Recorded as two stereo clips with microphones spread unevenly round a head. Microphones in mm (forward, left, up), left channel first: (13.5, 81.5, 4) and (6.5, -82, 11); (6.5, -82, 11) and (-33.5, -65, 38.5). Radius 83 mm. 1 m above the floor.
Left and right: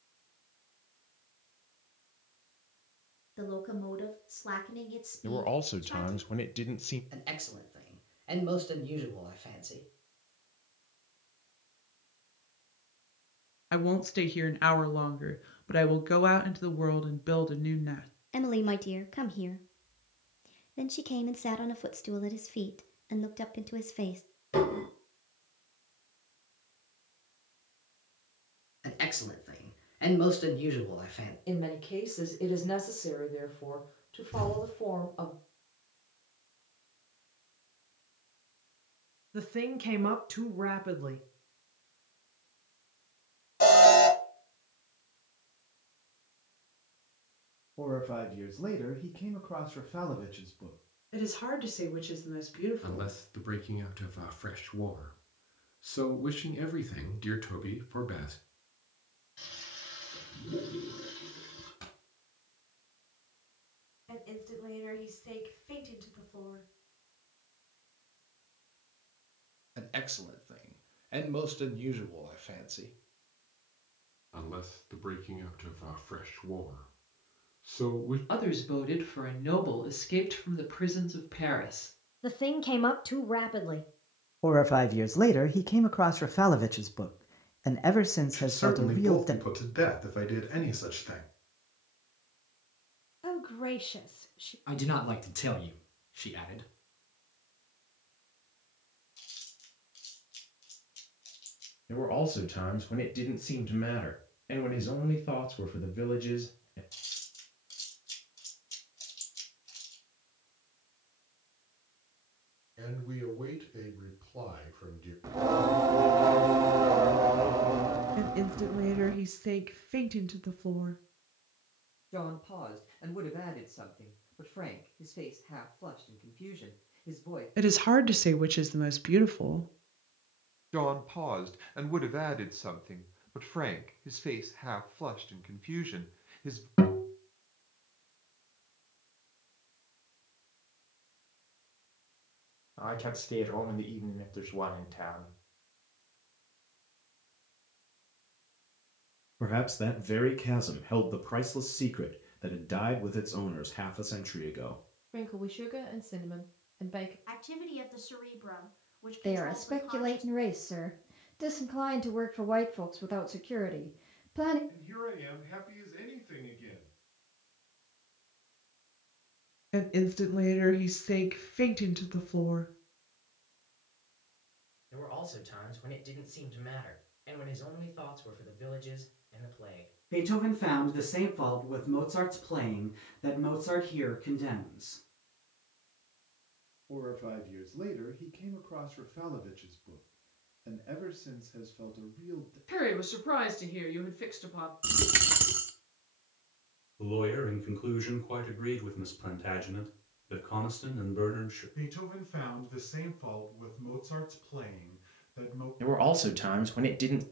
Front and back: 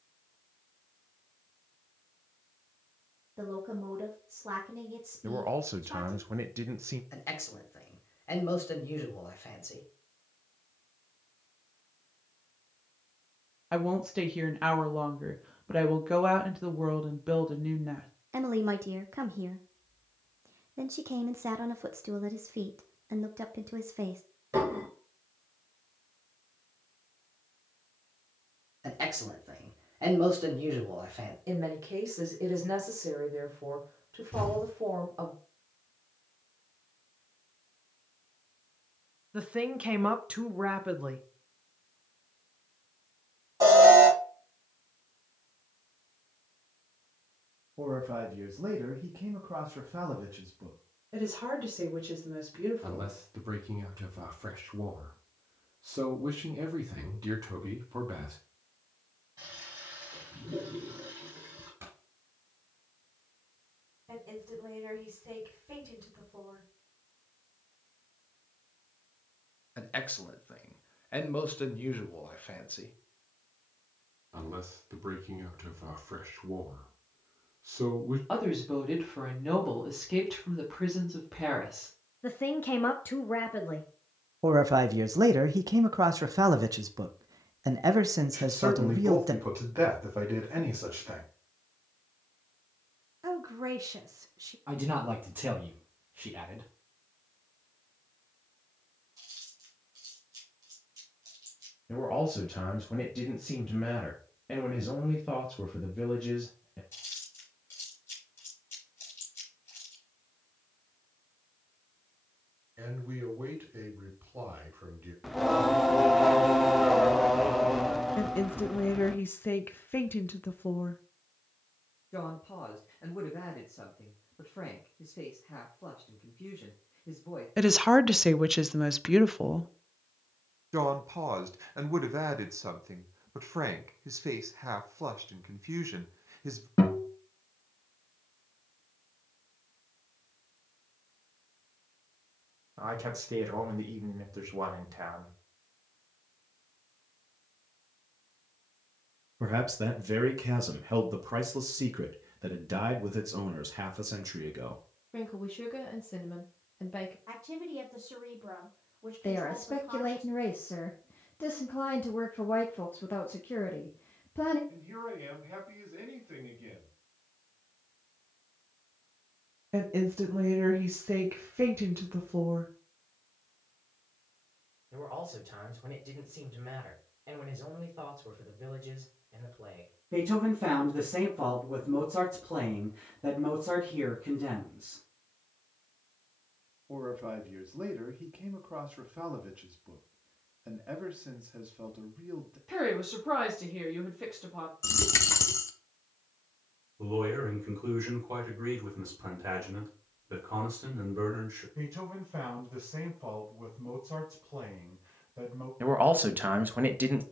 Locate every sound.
3.4 s a woman speaking: 95° left, 1.4 m
5.2 s a man speaking: 105° left, 0.5 m
7.1 s a man speaking: 30° right, 2.5 m
13.7 s a woman speaking: 65° left, 0.7 m
18.3 s a woman speaking: 100° left, 0.7 m
24.5 s dishes clattering: 135° left, 3.5 m
28.8 s a man speaking: 115° left, 2 m
31.5 s a woman speaking: 150° left, 2.5 m
34.3 s an explosion: 85° right, 1.9 m
39.3 s a woman speaking: 115° right, 1.0 m
43.6 s an alarm: 125° left, 4 m
47.8 s a man speaking: 165° left, 1.7 m
51.1 s a woman speaking: 110° left, 3 m
52.8 s a man speaking: 105° left, 1.6 m
59.4 s a toilet flushing: 105° left, 4.5 m
61.8 s a pop: 160° left, 3.5 m
64.1 s a woman speaking: 105° left, 4.5 m
69.8 s a man speaking: 40° right, 1.4 m
74.3 s a man speaking: 170° left, 2.5 m
78.3 s a woman speaking: 60° left, 2.0 m
82.2 s a woman speaking: 20° left, 1.0 m
84.4 s a man speaking: 155° left, 0.6 m
88.3 s a man speaking: 95° left, 2 m
93.2 s a woman speaking: 135° left, 1.0 m
94.7 s a man speaking: 80° left, 1.2 m
99.2 s chewing: 115° left, 2.5 m
101.9 s a man speaking: 50° left, 1.2 m
106.9 s chewing: 15° left, 3 m
112.8 s a man speaking: 170° right, 2 m
115.2 s singing: 155° right, 0.7 m
118.2 s a woman speaking: 55° right, 0.6 m
122.1 s a woman speaking: 30° left, 1.3 m
127.6 s a woman speaking: 85° right, 0.6 m
130.7 s a woman speaking: 175° right, 1.0 m
136.8 s a guitar: 15° left, 2.5 m
142.8 s a man speaking: 150° left, 1.6 m
149.4 s a man speaking: 160° left, 1.0 m
155.1 s a woman speaking: 5° right, 1.2 m
157.3 s a woman speaking: 95° left, 1.8 m
159.2 s a woman speaking: straight ahead, 1.0 m
164.7 s a man speaking: 115° left, 4 m
169.7 s a woman speaking: 90° left, 1.2 m
174.9 s a man speaking: 115° left, 4 m
180.1 s a man speaking: 95° left, 2 m
186.9 s a man speaking: 145° right, 1.4 m
192.7 s a woman speaking: 60° left, 1.9 m
194.8 s a dropped coin: 35° right, 0.6 m
197.0 s a man speaking: 145° left, 3.5 m
201.8 s a man speaking: 95° left, 3.5 m
205.8 s a man speaking: 140° right, 1.2 m